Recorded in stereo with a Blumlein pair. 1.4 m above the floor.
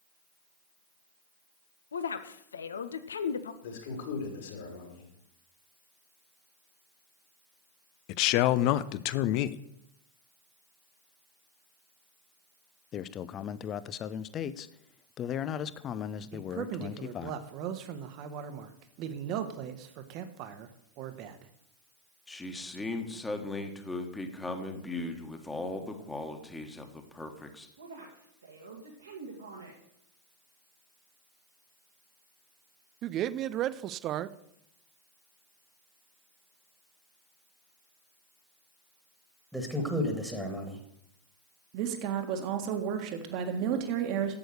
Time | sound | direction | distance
1.9 | a woman speaking | 70° left | 0.9 m
3.6 | a man speaking | 55° left | 3 m
8.1 | a man speaking | 45° left | 0.6 m
12.9 | a man speaking | 30° left | 0.6 m
16.3 | a man speaking | 40° right | 1.2 m
22.3 | a man speaking | 10° left | 1.5 m
27.8 | a woman speaking | 65° right | 1.9 m
33.0 | a man speaking | 35° right | 0.5 m
39.5 | a man speaking | straight ahead | 1.8 m
41.7 | a woman speaking | 45° right | 1.7 m